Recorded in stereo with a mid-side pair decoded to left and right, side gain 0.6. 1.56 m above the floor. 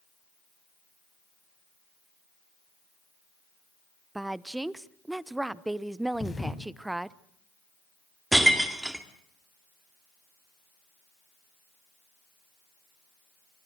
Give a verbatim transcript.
By jinx, that's right, Bailey's milling patch, he cried.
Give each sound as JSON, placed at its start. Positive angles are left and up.
{"t": 4.2, "sound": "a woman speaking", "azimuth_deg": -10, "distance_m": 0.9}
{"t": 6.1, "sound": "a thud", "azimuth_deg": 15, "distance_m": 3.5}
{"t": 8.3, "sound": "breaking glass", "azimuth_deg": -5, "distance_m": 2.5}